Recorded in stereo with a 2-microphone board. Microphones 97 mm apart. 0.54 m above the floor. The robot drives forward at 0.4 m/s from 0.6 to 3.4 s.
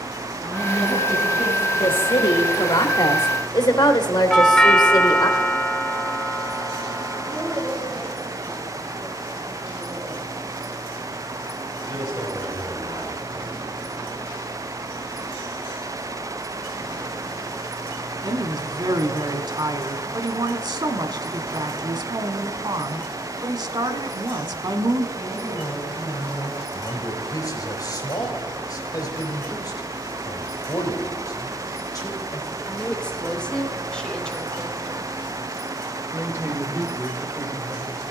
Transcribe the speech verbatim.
The city, Caracas, is about as large as Sioux City. Benny was very, very tired, but he wanted so much to get back to his home in the farm that he started at once by moving. The number of cases of smallpox has been reduced from forty thousand to... Are you explosive? She interrupted. Maintain the heat group.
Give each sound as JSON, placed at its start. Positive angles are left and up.
{"t": 0.4, "sound": "a woman speaking", "side_deg": -15, "distance_m": 6.5}
{"t": 1.7, "sound": "a woman speaking", "side_deg": 60, "distance_m": 1.4}
{"t": 4.3, "sound": "a doorbell", "side_deg": 5, "distance_m": 1.2}
{"t": 7.2, "sound": "a woman speaking", "side_deg": -45, "distance_m": 7.5}
{"t": 11.9, "sound": "a man speaking", "side_deg": -55, "distance_m": 6.0}
{"t": 18.2, "sound": "a woman speaking", "side_deg": -50, "distance_m": 1.3}
{"t": 25.1, "sound": "a woman speaking", "side_deg": 30, "distance_m": 3.5}
{"t": 26.7, "sound": "a man speaking", "side_deg": 40, "distance_m": 3.0}
{"t": 32.6, "sound": "a woman speaking", "side_deg": 10, "distance_m": 2.0}
{"t": 36.1, "sound": "a man speaking", "side_deg": -30, "distance_m": 1.5}